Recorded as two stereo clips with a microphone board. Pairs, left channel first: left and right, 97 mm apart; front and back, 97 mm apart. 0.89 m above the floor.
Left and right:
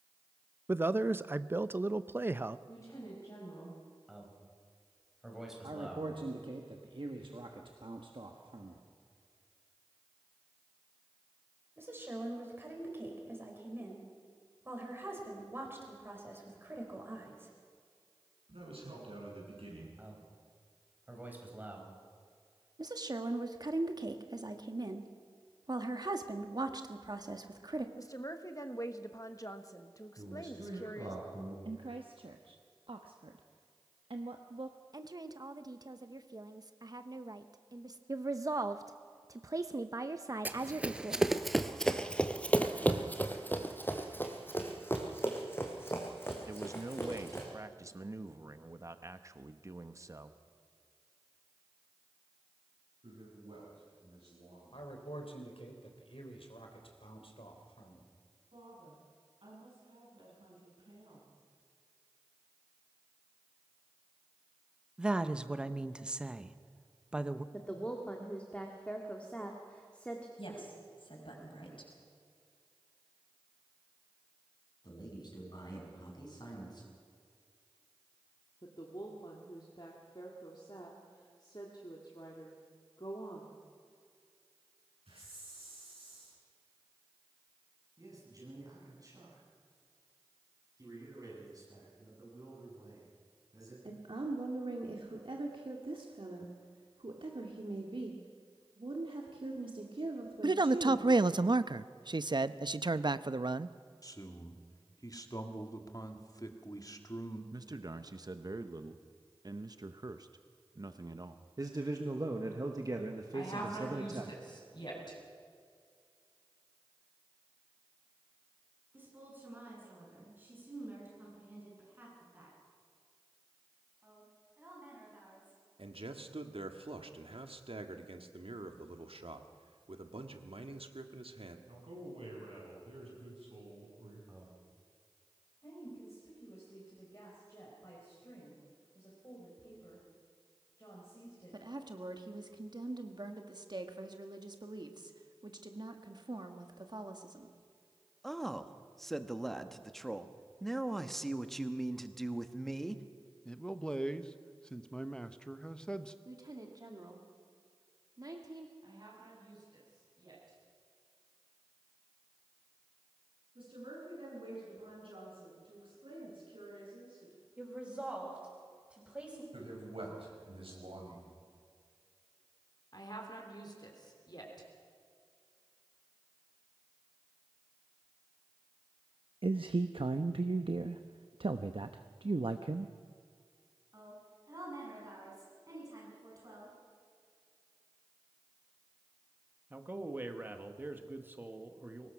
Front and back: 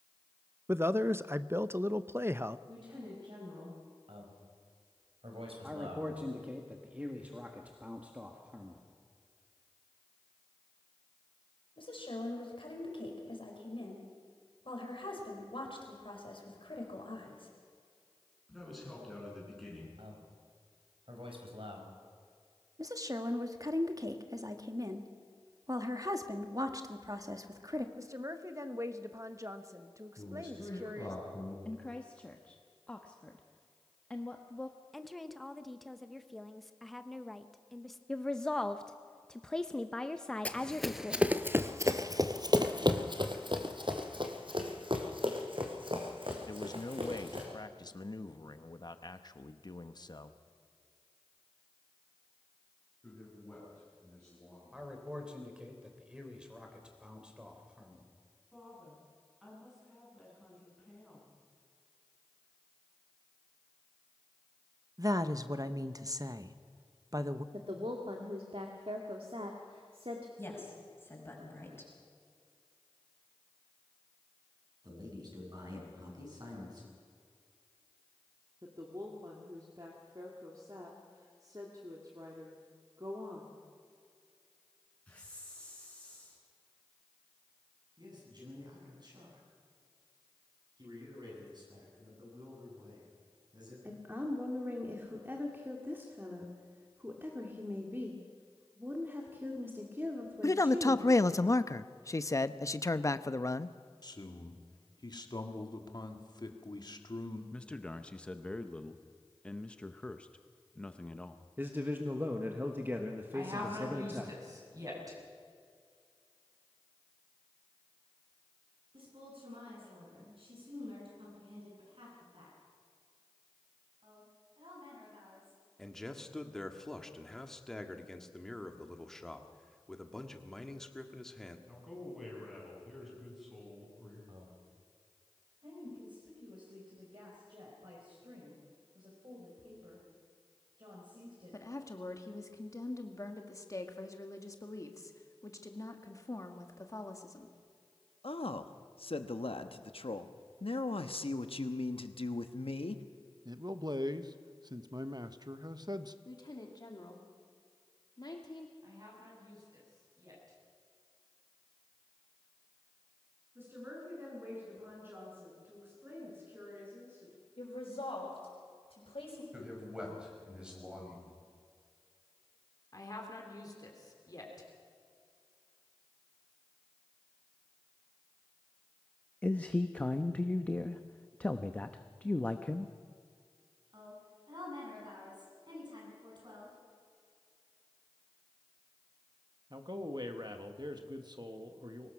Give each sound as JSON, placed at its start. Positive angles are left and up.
{"t": 0.7, "sound": "a man speaking", "azimuth_deg": -140, "distance_m": 0.5}
{"t": 2.7, "sound": "a woman speaking", "azimuth_deg": 145, "distance_m": 5.0}
{"t": 4.1, "sound": "a man speaking", "azimuth_deg": -175, "distance_m": 5.0}
{"t": 5.6, "sound": "a man speaking", "azimuth_deg": -105, "distance_m": 1.4}
{"t": 11.8, "sound": "a woman speaking", "azimuth_deg": -25, "distance_m": 4.5}
{"t": 18.5, "sound": "a man speaking", "azimuth_deg": -90, "distance_m": 8.0}
{"t": 20.0, "sound": "a man speaking", "azimuth_deg": -160, "distance_m": 4.5}
{"t": 22.8, "sound": "a woman speaking", "azimuth_deg": -130, "distance_m": 1.4}
{"t": 28.0, "sound": "a woman speaking", "azimuth_deg": 130, "distance_m": 1.2}
{"t": 30.2, "sound": "a man speaking", "azimuth_deg": -60, "distance_m": 6.0}
{"t": 31.6, "sound": "a woman speaking", "azimuth_deg": -75, "distance_m": 1.0}
{"t": 34.9, "sound": "a woman speaking", "azimuth_deg": -90, "distance_m": 1.0}
{"t": 38.1, "sound": "a woman speaking", "azimuth_deg": -80, "distance_m": 0.6}
{"t": 40.5, "sound": "running footsteps", "azimuth_deg": -50, "distance_m": 0.9}
{"t": 46.5, "sound": "a man speaking", "azimuth_deg": -35, "distance_m": 1.0}
{"t": 53.0, "sound": "a man speaking", "azimuth_deg": -80, "distance_m": 9.0}
{"t": 54.7, "sound": "a man speaking", "azimuth_deg": 100, "distance_m": 3.5}
{"t": 58.5, "sound": "a woman speaking", "azimuth_deg": -95, "distance_m": 10.0}
{"t": 65.0, "sound": "a woman speaking", "azimuth_deg": -165, "distance_m": 0.8}
{"t": 67.5, "sound": "a woman speaking", "azimuth_deg": 165, "distance_m": 1.7}
{"t": 70.4, "sound": "a woman speaking", "azimuth_deg": 65, "distance_m": 5.5}
{"t": 74.8, "sound": "a man speaking", "azimuth_deg": 135, "distance_m": 6.5}
{"t": 78.6, "sound": "a woman speaking", "azimuth_deg": 130, "distance_m": 2.0}
{"t": 85.1, "sound": "a hiss", "azimuth_deg": -75, "distance_m": 7.5}
{"t": 88.0, "sound": "a man speaking", "azimuth_deg": -140, "distance_m": 9.5}
{"t": 93.8, "sound": "a woman speaking", "azimuth_deg": -115, "distance_m": 1.8}
{"t": 100.4, "sound": "a man speaking", "azimuth_deg": -55, "distance_m": 0.6}
{"t": 104.0, "sound": "a man speaking", "azimuth_deg": 40, "distance_m": 1.8}
{"t": 107.5, "sound": "a man speaking", "azimuth_deg": -75, "distance_m": 0.8}
{"t": 111.6, "sound": "a man speaking", "azimuth_deg": -120, "distance_m": 1.3}
{"t": 113.3, "sound": "a woman speaking", "azimuth_deg": 130, "distance_m": 6.5}
{"t": 118.9, "sound": "a woman speaking", "azimuth_deg": -160, "distance_m": 8.5}
{"t": 124.0, "sound": "a woman speaking", "azimuth_deg": -160, "distance_m": 8.0}
{"t": 125.8, "sound": "a man speaking", "azimuth_deg": -85, "distance_m": 1.5}
{"t": 131.7, "sound": "a man speaking", "azimuth_deg": -90, "distance_m": 7.0}
{"t": 134.3, "sound": "a man speaking", "azimuth_deg": -150, "distance_m": 2.5}
{"t": 135.6, "sound": "a woman speaking", "azimuth_deg": 150, "distance_m": 5.0}
{"t": 141.5, "sound": "a woman speaking", "azimuth_deg": -55, "distance_m": 1.7}
{"t": 148.2, "sound": "a man speaking", "azimuth_deg": 5, "distance_m": 1.0}
{"t": 153.4, "sound": "a man speaking", "azimuth_deg": 170, "distance_m": 0.8}
{"t": 156.2, "sound": "a woman speaking", "azimuth_deg": -40, "distance_m": 2.0}
{"t": 158.8, "sound": "a woman speaking", "azimuth_deg": -130, "distance_m": 8.5}
{"t": 163.6, "sound": "a woman speaking", "azimuth_deg": -115, "distance_m": 9.0}
{"t": 167.6, "sound": "a woman speaking", "azimuth_deg": -10, "distance_m": 5.5}
{"t": 169.5, "sound": "a man speaking", "azimuth_deg": -100, "distance_m": 6.0}
{"t": 172.9, "sound": "a woman speaking", "azimuth_deg": 50, "distance_m": 3.0}
{"t": 179.4, "sound": "a man speaking", "azimuth_deg": -75, "distance_m": 0.7}
{"t": 183.9, "sound": "a woman speaking", "azimuth_deg": -140, "distance_m": 7.5}
{"t": 189.7, "sound": "a man speaking", "azimuth_deg": -155, "distance_m": 1.4}